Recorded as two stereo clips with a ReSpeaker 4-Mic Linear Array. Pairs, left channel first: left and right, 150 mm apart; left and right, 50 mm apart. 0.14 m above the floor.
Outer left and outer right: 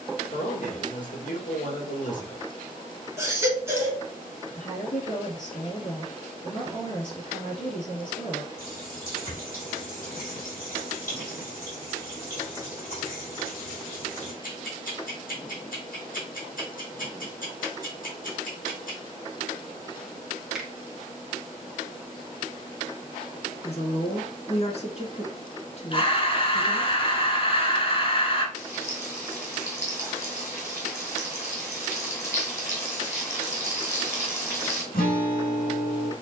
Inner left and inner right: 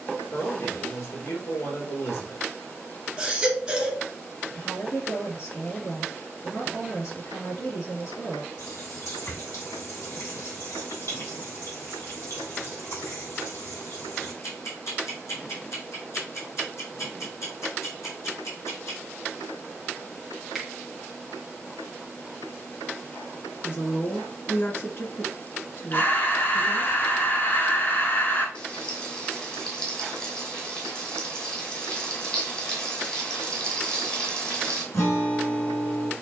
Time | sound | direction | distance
0.3 | a man speaking | 55° left (ahead or behind) | 2.5 m
3.2 | a baby crying | 15° right (ahead or behind) | 1.2 m
4.5 | a woman speaking | 60° left (ahead or behind) | 3 m
8.6 | a running tap | 60° left (ahead or behind) | 3 m
14.4 | ticking | 70° left (ahead or behind) | 2.5 m
20.6 | a finger snap | 5° right (ahead or behind) | 1.4 m
23.6 | a woman speaking | 45° left (ahead or behind) | 1.9 m
25.9 | breathing | 40° left (ahead or behind) | 1.1 m
28.6 | frying | 20° left (ahead or behind) | 1.8 m
34.9 | a guitar | 75° left (ahead or behind) | 3 m